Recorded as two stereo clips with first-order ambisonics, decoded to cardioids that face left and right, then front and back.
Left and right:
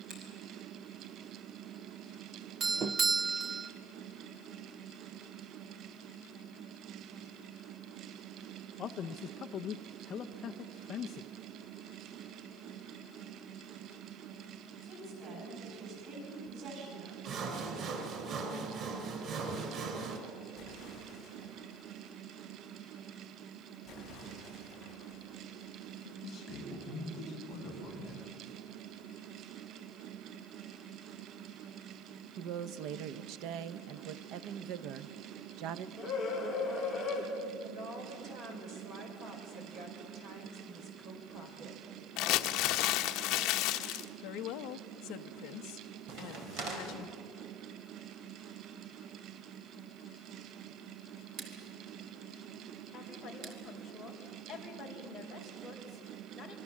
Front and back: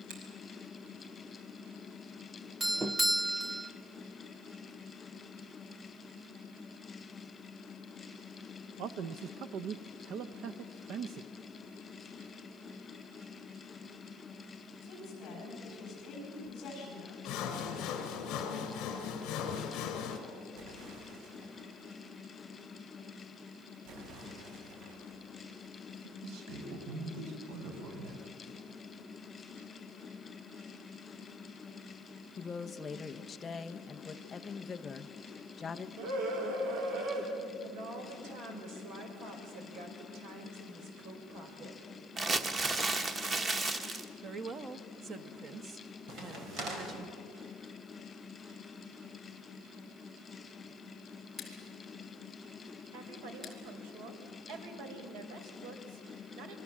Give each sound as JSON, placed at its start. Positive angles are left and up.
{"t": 0.1, "sound": "a finger snap", "azimuth_deg": -150, "distance_m": 5.0}
{"t": 2.6, "sound": "a doorbell", "azimuth_deg": -110, "distance_m": 0.6}
{"t": 8.8, "sound": "a man speaking", "azimuth_deg": 145, "distance_m": 0.6}
{"t": 14.8, "sound": "a woman speaking", "azimuth_deg": -55, "distance_m": 9.0}
{"t": 17.2, "sound": "sawing", "azimuth_deg": -45, "distance_m": 3.0}
{"t": 20.5, "sound": "an explosion", "azimuth_deg": 170, "distance_m": 7.5}
{"t": 26.0, "sound": "a man speaking", "azimuth_deg": 180, "distance_m": 5.5}
{"t": 32.4, "sound": "a woman speaking", "azimuth_deg": -70, "distance_m": 0.8}
{"t": 36.0, "sound": "a scream", "azimuth_deg": -175, "distance_m": 3.0}
{"t": 37.6, "sound": "a woman speaking", "azimuth_deg": -140, "distance_m": 4.5}
{"t": 42.2, "sound": "crumpling", "azimuth_deg": 115, "distance_m": 1.2}
{"t": 44.2, "sound": "a woman speaking", "azimuth_deg": 120, "distance_m": 0.8}
{"t": 46.1, "sound": "a crack", "azimuth_deg": -130, "distance_m": 4.5}
{"t": 51.4, "sound": "scissors", "azimuth_deg": -80, "distance_m": 3.5}
{"t": 52.9, "sound": "a woman speaking", "azimuth_deg": 175, "distance_m": 4.0}